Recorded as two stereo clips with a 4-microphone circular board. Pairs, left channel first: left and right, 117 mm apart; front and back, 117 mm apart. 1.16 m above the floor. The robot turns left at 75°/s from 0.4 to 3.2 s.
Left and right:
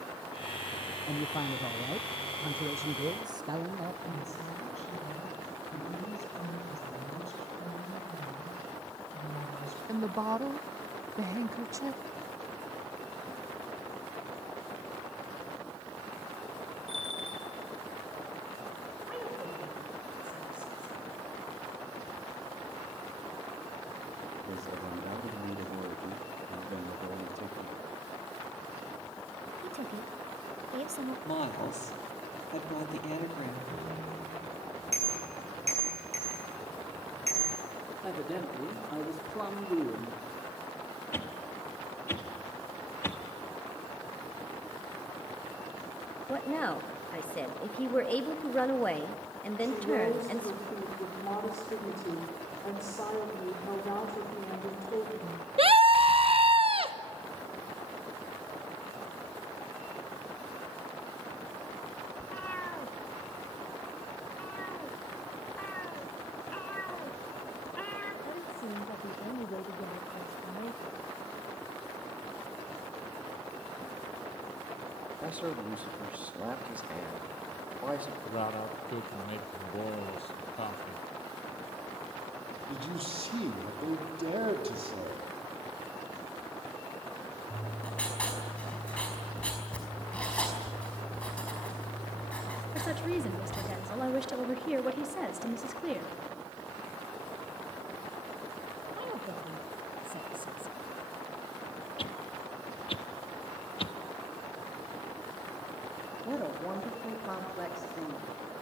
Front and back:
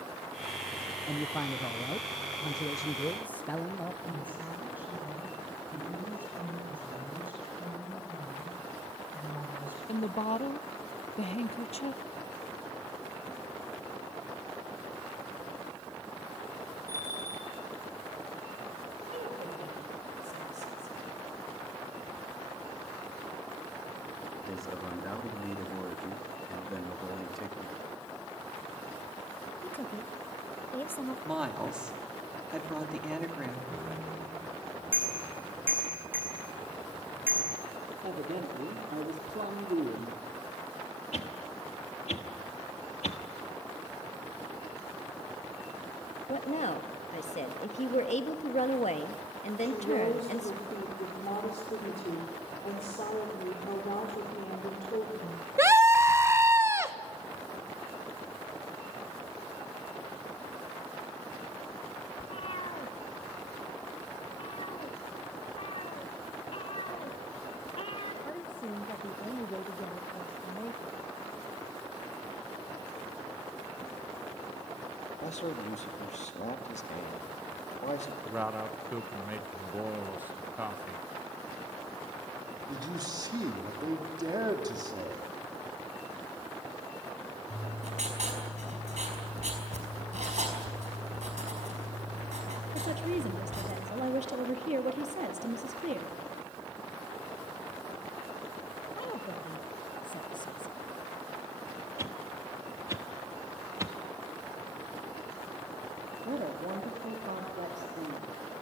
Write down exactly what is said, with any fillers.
And you find it all right? Punctuation good? Spelling all fast? And the bottle? The handkerchief? This of undoubted native origin have been the whole antiquity. You took it. Gave some of Miles. I brought the anagram. Evidently, I was plumb doomed. What now? I said. If you were able to run away, and then turn and speak with modest dignity, and silently held out her hand and told me. That's where Lucifer slapped his head. Twice he brought out cook and made him boil some coffee. Did you see what they dared to say? For such reason, Mister Wenzel, I wish to overhear what he says to Missus Clear. I don't think he says so. What a wonderful, complex thing.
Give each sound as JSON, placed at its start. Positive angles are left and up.
{"t": 1.1, "sound": "a man speaking", "azimuth_deg": 90, "distance_m": 0.5}
{"t": 4.0, "sound": "a woman speaking", "azimuth_deg": 105, "distance_m": 9.0}
{"t": 9.9, "sound": "a woman speaking", "azimuth_deg": -30, "distance_m": 0.6}
{"t": 16.9, "sound": "a bell", "azimuth_deg": 65, "distance_m": 4.5}
{"t": 19.1, "sound": "a woman speaking", "azimuth_deg": -170, "distance_m": 6.0}
{"t": 24.4, "sound": "a man speaking", "azimuth_deg": -90, "distance_m": 2.0}
{"t": 29.6, "sound": "a woman speaking", "azimuth_deg": -75, "distance_m": 0.9}
{"t": 31.2, "sound": "a woman speaking", "azimuth_deg": 100, "distance_m": 2.5}
{"t": 33.7, "sound": "a bicycle bell", "azimuth_deg": -105, "distance_m": 9.0}
{"t": 38.0, "sound": "a man speaking", "azimuth_deg": -175, "distance_m": 2.0}
{"t": 41.1, "sound": "a whoosh", "azimuth_deg": 20, "distance_m": 1.3}
{"t": 46.3, "sound": "a woman speaking", "azimuth_deg": 15, "distance_m": 1.6}
{"t": 49.6, "sound": "a woman speaking", "azimuth_deg": 25, "distance_m": 2.5}
{"t": 55.6, "sound": "a scream", "azimuth_deg": -115, "distance_m": 1.2}
{"t": 62.2, "sound": "a cat meowing", "azimuth_deg": 15, "distance_m": 1.6}
{"t": 68.2, "sound": "a woman speaking", "azimuth_deg": 70, "distance_m": 1.4}
{"t": 75.2, "sound": "a man speaking", "azimuth_deg": -15, "distance_m": 1.9}
{"t": 78.2, "sound": "a man speaking", "azimuth_deg": 105, "distance_m": 1.1}
{"t": 82.7, "sound": "a man speaking", "azimuth_deg": -125, "distance_m": 2.0}
{"t": 87.5, "sound": "writing", "azimuth_deg": 170, "distance_m": 5.0}
{"t": 92.7, "sound": "a woman speaking", "azimuth_deg": -175, "distance_m": 2.5}
{"t": 99.0, "sound": "a woman speaking", "azimuth_deg": -50, "distance_m": 1.5}
{"t": 102.0, "sound": "a whoosh", "azimuth_deg": 120, "distance_m": 0.8}
{"t": 106.2, "sound": "a woman speaking", "azimuth_deg": 175, "distance_m": 2.5}